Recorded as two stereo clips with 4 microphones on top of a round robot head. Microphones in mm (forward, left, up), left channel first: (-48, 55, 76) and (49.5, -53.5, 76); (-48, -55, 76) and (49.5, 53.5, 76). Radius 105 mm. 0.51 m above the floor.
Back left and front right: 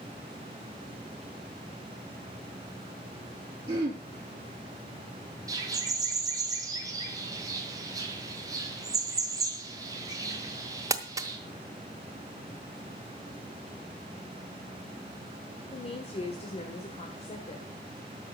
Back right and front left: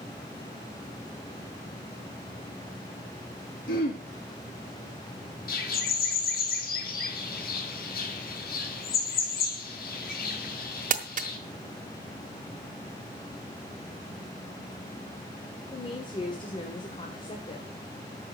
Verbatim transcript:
The means used is known as a contraceptive.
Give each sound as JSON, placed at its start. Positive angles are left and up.
{"t": 3.7, "sound": "throat clearing", "azimuth_deg": -110, "distance_m": 5.5}
{"t": 5.5, "sound": "a bird", "azimuth_deg": -115, "distance_m": 2.0}
{"t": 10.9, "sound": "crumpling", "azimuth_deg": 20, "distance_m": 1.4}
{"t": 15.7, "sound": "a woman speaking", "azimuth_deg": 175, "distance_m": 1.6}